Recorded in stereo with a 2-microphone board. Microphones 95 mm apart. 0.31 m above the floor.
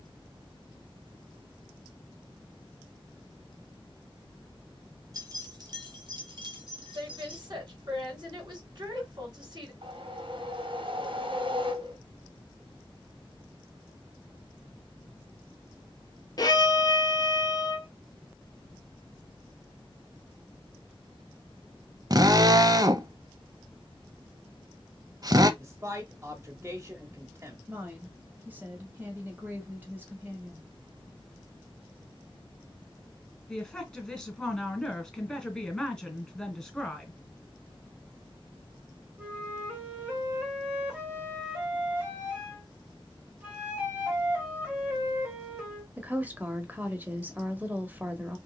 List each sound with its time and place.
5.1 s keys jangling: 40° right (ahead or behind), 1.5 m; by 7.5 s 60° right (ahead or behind), 3 m
6.9 s a woman speaking: 50° right (ahead or behind), 3.5 m
9.8 s a whoosh: 70° right (ahead or behind), 1.5 m
16.4 s a violin: 45° left (ahead or behind), 1.3 m
22.1 s a drill: 45° right (ahead or behind), 0.6 m
25.6 s a man speaking: 30° right (ahead or behind), 1.1 m
27.7 s a woman speaking: 20° right (ahead or behind), 1.9 m
33.5 s a woman speaking: 10° left (ahead or behind), 1.6 m
39.2 s a flute: 15° right (ahead or behind), 1.7 m
46.0 s a woman speaking: 20° right (ahead or behind), 1.0 m